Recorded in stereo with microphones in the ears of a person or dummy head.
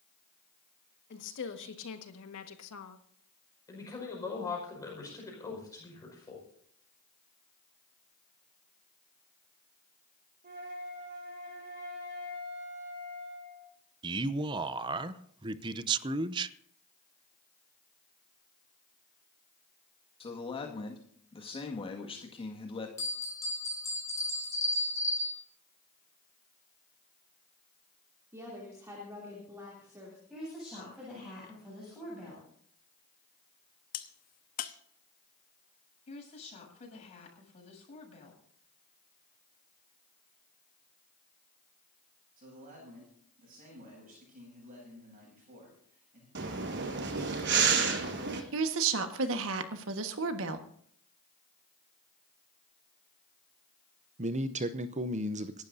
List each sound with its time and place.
1.1 s a woman speaking: 55° left (ahead or behind), 1.9 m; by 3.0 s 85° left, 1.4 m
3.7 s a woman speaking: 15° left (ahead or behind), 5.5 m
10.4 s a flute: 45° right (ahead or behind), 2.5 m
14.0 s a man speaking: 30° right (ahead or behind), 0.6 m
20.2 s a man speaking: 25° left (ahead or behind), 1.9 m
23.0 s a bell: 15° left (ahead or behind), 5 m
28.3 s a woman speaking: 15° right (ahead or behind), 3 m
30.3 s a woman speaking: 5° right (ahead or behind), 8.5 m
33.9 s a crack: 45° left (ahead or behind), 0.9 m
36.1 s a woman speaking: 35° left (ahead or behind), 8 m
42.4 s a man speaking: 40° right (ahead or behind), 9 m
46.4 s breathing: 55° right (ahead or behind), 1.6 m
48.5 s a woman speaking: 75° right (ahead or behind), 1.5 m
54.2 s a man speaking: 35° right (ahead or behind), 0.7 m